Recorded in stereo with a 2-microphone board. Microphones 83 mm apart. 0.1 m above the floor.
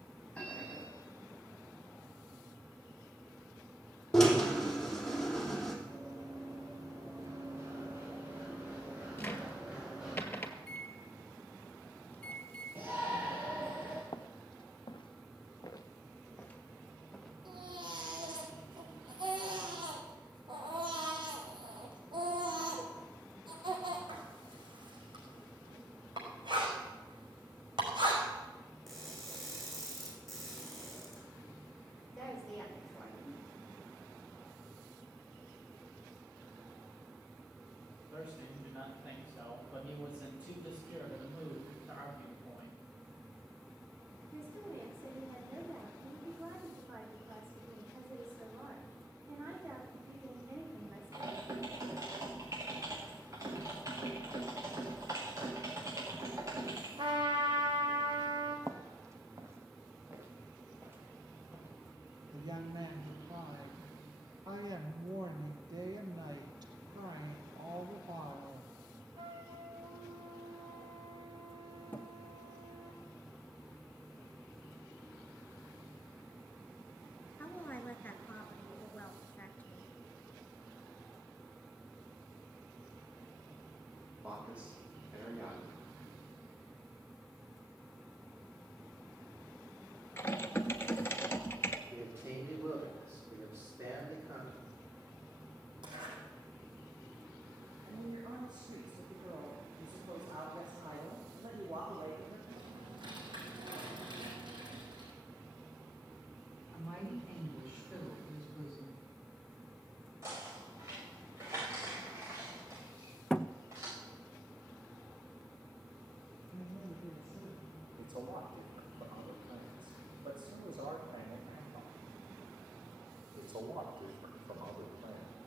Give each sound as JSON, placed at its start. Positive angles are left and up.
{"t": 0.3, "sound": "a bell", "side_deg": 10, "distance_m": 7.0}
{"t": 4.1, "sound": "a drill", "side_deg": 5, "distance_m": 3.5}
{"t": 5.8, "sound": "running footsteps", "side_deg": -50, "distance_m": 7.5}
{"t": 9.2, "sound": "a cupboard door", "side_deg": 25, "distance_m": 2.0}
{"t": 10.6, "sound": "a microwave", "side_deg": 20, "distance_m": 2.5}
{"t": 12.8, "sound": "a shout", "side_deg": -25, "distance_m": 1.9}
{"t": 14.1, "sound": "footsteps", "side_deg": 65, "distance_m": 1.1}
{"t": 17.4, "sound": "a baby crying", "side_deg": -75, "distance_m": 4.0}
{"t": 24.1, "sound": "writing", "side_deg": -75, "distance_m": 5.0}
{"t": 28.9, "sound": "crushing", "side_deg": 0, "distance_m": 6.5}
{"t": 32.1, "sound": "a woman speaking", "side_deg": 0, "distance_m": 8.0}
{"t": 38.1, "sound": "a man speaking", "side_deg": -15, "distance_m": 8.0}
{"t": 44.3, "sound": "a woman speaking", "side_deg": -35, "distance_m": 8.0}
{"t": 51.1, "sound": "typing on a keyboard", "side_deg": -45, "distance_m": 4.0}
{"t": 57.0, "sound": "a trumpet", "side_deg": -80, "distance_m": 2.5}
{"t": 58.7, "sound": "footsteps", "side_deg": -40, "distance_m": 1.4}
{"t": 62.3, "sound": "a woman speaking", "side_deg": -55, "distance_m": 2.5}
{"t": 69.2, "sound": "a flute", "side_deg": -75, "distance_m": 3.5}
{"t": 71.9, "sound": "a thud", "side_deg": 25, "distance_m": 1.2}
{"t": 77.4, "sound": "a woman speaking", "side_deg": 25, "distance_m": 1.3}
{"t": 84.2, "sound": "a man speaking", "side_deg": -15, "distance_m": 6.0}
{"t": 90.2, "sound": "typing on a keyboard", "side_deg": 30, "distance_m": 1.1}
{"t": 91.9, "sound": "a man speaking", "side_deg": -30, "distance_m": 9.5}
{"t": 95.8, "sound": "a zipper", "side_deg": -70, "distance_m": 5.5}
{"t": 97.8, "sound": "a man speaking", "side_deg": -60, "distance_m": 6.5}
{"t": 102.5, "sound": "typing on a keyboard", "side_deg": -75, "distance_m": 6.0}
{"t": 106.7, "sound": "a woman speaking", "side_deg": -10, "distance_m": 9.0}
{"t": 110.2, "sound": "knocking", "side_deg": -35, "distance_m": 9.0}
{"t": 113.3, "sound": "a thud", "side_deg": 5, "distance_m": 0.9}
{"t": 116.5, "sound": "a woman speaking", "side_deg": 25, "distance_m": 3.5}
{"t": 118.0, "sound": "a man speaking", "side_deg": -70, "distance_m": 6.0}
{"t": 123.3, "sound": "a man speaking", "side_deg": -75, "distance_m": 6.0}